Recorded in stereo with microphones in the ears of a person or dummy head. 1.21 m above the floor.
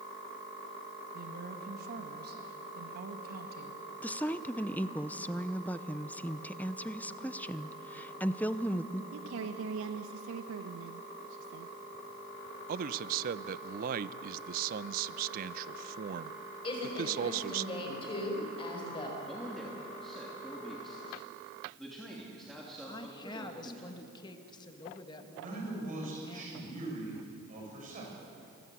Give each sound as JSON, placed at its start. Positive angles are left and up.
{"t": 1.1, "sound": "a woman speaking", "side_deg": -50, "distance_m": 2.0}
{"t": 4.0, "sound": "a woman speaking", "side_deg": 5, "distance_m": 0.6}
{"t": 9.1, "sound": "a woman speaking", "side_deg": -75, "distance_m": 0.9}
{"t": 12.7, "sound": "a man speaking", "side_deg": -55, "distance_m": 0.7}
{"t": 16.6, "sound": "a woman speaking", "side_deg": 25, "distance_m": 4.0}
{"t": 19.2, "sound": "a man speaking", "side_deg": -5, "distance_m": 3.0}
{"t": 22.9, "sound": "a woman speaking", "side_deg": 20, "distance_m": 1.9}
{"t": 25.4, "sound": "a man speaking", "side_deg": -40, "distance_m": 7.5}